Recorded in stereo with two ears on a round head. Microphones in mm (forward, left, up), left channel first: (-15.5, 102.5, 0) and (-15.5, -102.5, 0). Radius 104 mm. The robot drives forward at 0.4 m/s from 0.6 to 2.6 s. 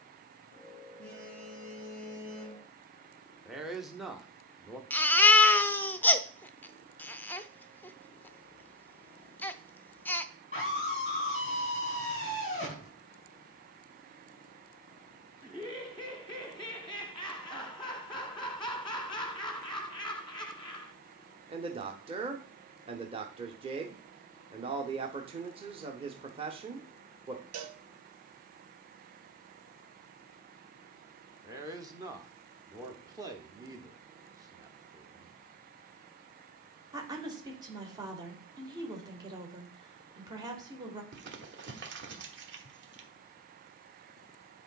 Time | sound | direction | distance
1.0 | a phone buzzing | 5° left (ahead or behind) | 3.5 m
3.5 | a man speaking | centre (ahead or behind) | 0.9 m
4.9 | a baby crying | 10° left (ahead or behind) | 0.5 m
10.5 | a scream | 30° left (ahead or behind) | 4.5 m
15.4 | laughter | 5° left (ahead or behind) | 0.9 m
21.5 | a man speaking | 25° right (ahead or behind) | 0.8 m
27.5 | a cowbell | 80° right | 1.1 m
31.4 | a man speaking | 15° right (ahead or behind) | 1.1 m
36.9 | a woman speaking | 20° right (ahead or behind) | 2.0 m
41.1 | crumpling | 50° right (ahead or behind) | 1.3 m